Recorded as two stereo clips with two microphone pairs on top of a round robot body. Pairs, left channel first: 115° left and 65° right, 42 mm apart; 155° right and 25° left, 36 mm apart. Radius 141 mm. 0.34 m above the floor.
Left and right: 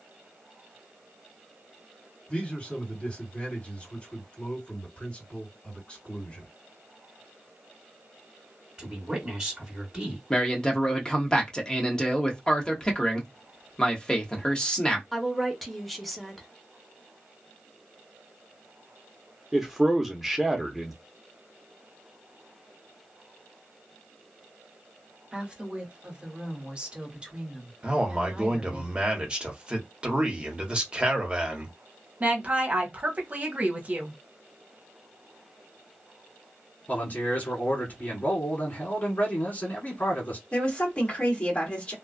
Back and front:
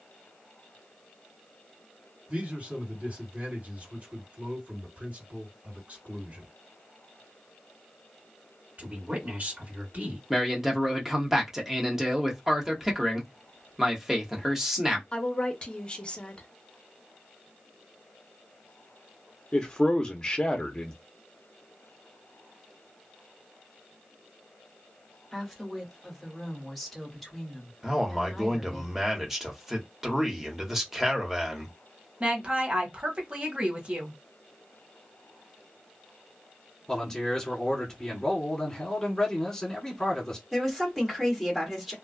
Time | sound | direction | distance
2.3 | a man speaking | 50° left | 2 m
8.8 | a woman speaking | 10° left | 1.8 m
10.3 | a man speaking | 80° left | 1.1 m
15.1 | a woman speaking | 155° right | 0.9 m
19.5 | a man speaking | 130° right | 0.8 m
25.3 | a woman speaking | 70° right | 1.3 m
27.8 | a man speaking | 50° right | 1.2 m
32.2 | a woman speaking | 25° right | 1.3 m
36.9 | a man speaking | 135° left | 1.8 m
40.5 | a woman speaking | 100° left | 1.4 m